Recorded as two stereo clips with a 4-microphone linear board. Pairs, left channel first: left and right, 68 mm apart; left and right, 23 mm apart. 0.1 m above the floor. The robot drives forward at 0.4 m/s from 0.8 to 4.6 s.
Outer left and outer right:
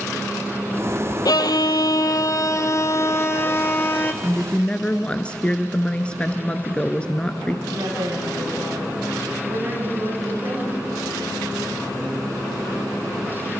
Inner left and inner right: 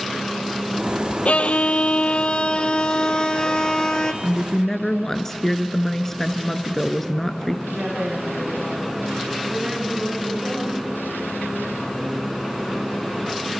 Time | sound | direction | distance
1.2 | a violin | 70° left (ahead or behind) | 0.6 m
4.2 | a woman speaking | 15° left (ahead or behind) | 1.1 m
7.7 | a woman speaking | 70° right (ahead or behind) | 9 m